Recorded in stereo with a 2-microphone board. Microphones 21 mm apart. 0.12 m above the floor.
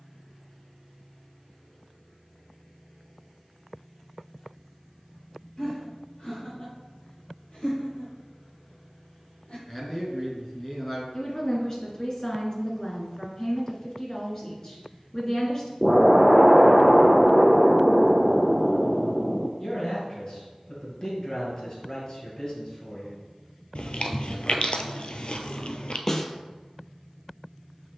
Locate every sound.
5.6 s laughter: 45° left (ahead or behind), 3 m; by 9.6 s 70° left (ahead or behind), 4.5 m
9.7 s a man speaking: 20° left (ahead or behind), 1.7 m
11.1 s a woman speaking: 25° left (ahead or behind), 1.5 m
15.8 s an explosion: 5° left (ahead or behind), 0.8 m
19.6 s a man speaking: 35° left (ahead or behind), 3 m
23.8 s chewing: 55° left (ahead or behind), 0.6 m
26.1 s a snare drum: 20° left (ahead or behind), 0.6 m